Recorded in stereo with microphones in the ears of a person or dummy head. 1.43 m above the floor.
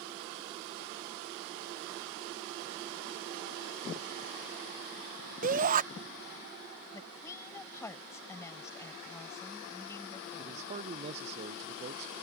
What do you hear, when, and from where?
5.4 s a shout: 45° right (ahead or behind)
6.9 s a woman speaking: 15° left (ahead or behind)
10.4 s a man speaking: 40° right (ahead or behind)